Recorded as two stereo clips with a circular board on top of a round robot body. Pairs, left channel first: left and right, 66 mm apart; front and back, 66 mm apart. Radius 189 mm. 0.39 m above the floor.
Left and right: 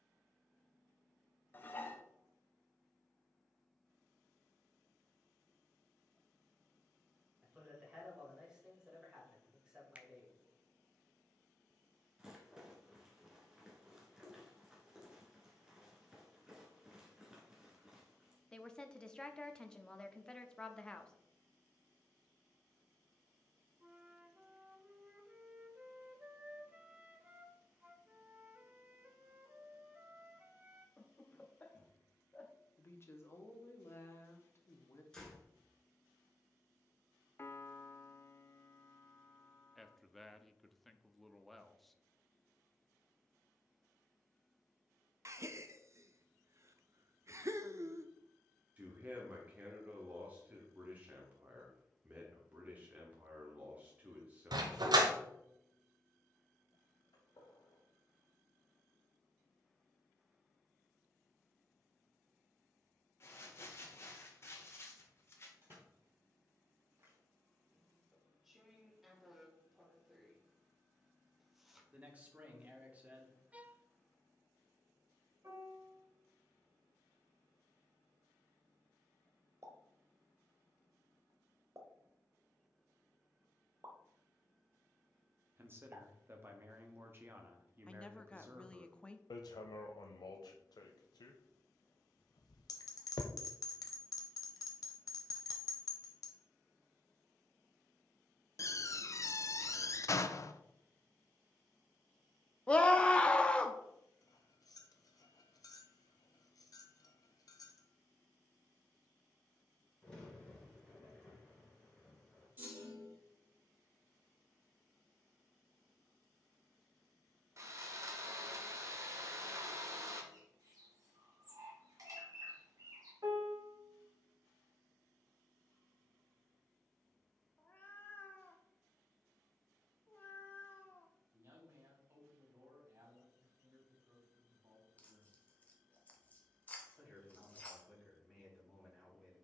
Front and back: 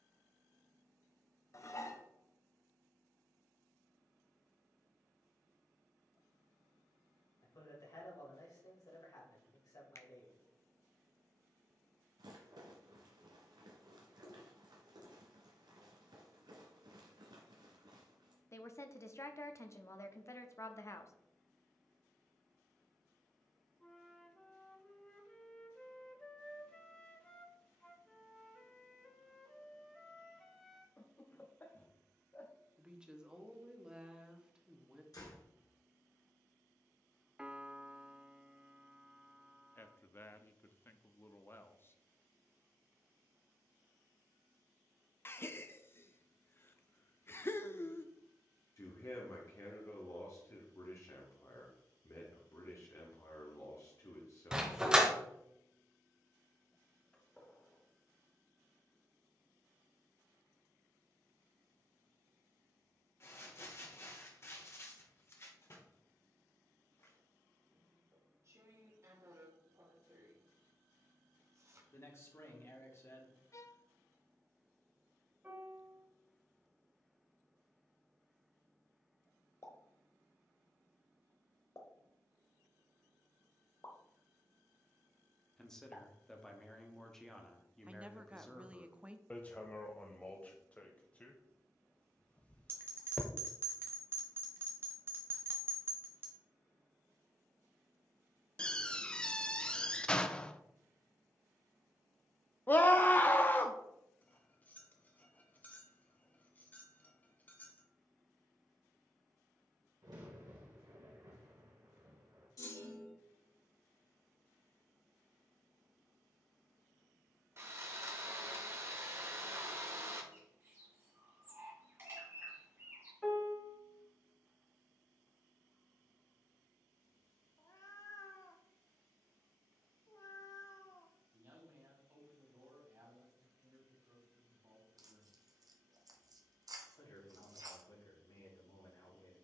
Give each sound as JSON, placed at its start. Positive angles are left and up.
{"t": 1.5, "sound": "dishes clattering", "azimuth_deg": 35, "distance_m": 1.0}
{"t": 7.4, "sound": "a man speaking", "azimuth_deg": -15, "distance_m": 3.0}
{"t": 9.9, "sound": "a finger snap", "azimuth_deg": -25, "distance_m": 1.0}
{"t": 12.2, "sound": "a rattle", "azimuth_deg": -170, "distance_m": 1.1}
{"t": 18.5, "sound": "a woman speaking", "azimuth_deg": 15, "distance_m": 1.0}
{"t": 23.8, "sound": "a flute", "azimuth_deg": -55, "distance_m": 1.1}
{"t": 28.1, "sound": "a flute", "azimuth_deg": -80, "distance_m": 1.5}
{"t": 31.0, "sound": "laughter", "azimuth_deg": 35, "distance_m": 1.0}
{"t": 32.8, "sound": "a woman speaking", "azimuth_deg": 110, "distance_m": 1.5}
{"t": 35.1, "sound": "a door slam", "azimuth_deg": 10, "distance_m": 2.0}
{"t": 37.4, "sound": "a piano", "azimuth_deg": 115, "distance_m": 0.7}
{"t": 39.8, "sound": "a man speaking", "azimuth_deg": 5, "distance_m": 0.9}
{"t": 45.2, "sound": "a gasp", "azimuth_deg": -50, "distance_m": 0.7}
{"t": 48.8, "sound": "a man speaking", "azimuth_deg": -25, "distance_m": 1.5}
{"t": 54.5, "sound": "a dog barking", "azimuth_deg": -100, "distance_m": 0.9}
{"t": 57.1, "sound": "a gunshot", "azimuth_deg": 80, "distance_m": 1.3}
{"t": 63.2, "sound": "crumpling", "azimuth_deg": 45, "distance_m": 1.6}
{"t": 65.6, "sound": "crushing", "azimuth_deg": -40, "distance_m": 4.0}
{"t": 67.7, "sound": "chewing", "azimuth_deg": -175, "distance_m": 1.5}
{"t": 71.9, "sound": "a man speaking", "azimuth_deg": -30, "distance_m": 2.0}
{"t": 73.5, "sound": "a violin", "azimuth_deg": -25, "distance_m": 0.6}
{"t": 75.4, "sound": "a piano", "azimuth_deg": -120, "distance_m": 2.5}
{"t": 79.6, "sound": "a pop", "azimuth_deg": -45, "distance_m": 0.9}
{"t": 85.6, "sound": "a man speaking", "azimuth_deg": -75, "distance_m": 1.2}
{"t": 87.9, "sound": "a woman speaking", "azimuth_deg": 140, "distance_m": 0.8}
{"t": 89.3, "sound": "hammering", "azimuth_deg": 70, "distance_m": 0.6}
{"t": 92.7, "sound": "a bell", "azimuth_deg": 120, "distance_m": 0.6}
{"t": 98.6, "sound": "a door slam", "azimuth_deg": 75, "distance_m": 0.6}
{"t": 102.7, "sound": "a scream", "azimuth_deg": 30, "distance_m": 0.9}
{"t": 104.2, "sound": "cutlery clinking", "azimuth_deg": 65, "distance_m": 1.0}
{"t": 110.0, "sound": "a crack", "azimuth_deg": 170, "distance_m": 3.0}
{"t": 112.6, "sound": "a clunk", "azimuth_deg": -30, "distance_m": 4.0}
{"t": 117.6, "sound": "sawing", "azimuth_deg": -130, "distance_m": 1.3}
{"t": 120.3, "sound": "a bird", "azimuth_deg": -125, "distance_m": 1.7}
{"t": 123.2, "sound": "a piano", "azimuth_deg": -75, "distance_m": 2.5}
{"t": 127.6, "sound": "a cat meowing", "azimuth_deg": 30, "distance_m": 0.9}
{"t": 131.3, "sound": "a man speaking", "azimuth_deg": -135, "distance_m": 3.0}
{"t": 135.0, "sound": "tearing paper", "azimuth_deg": 155, "distance_m": 1.1}
{"t": 136.9, "sound": "a man speaking", "azimuth_deg": 0, "distance_m": 3.5}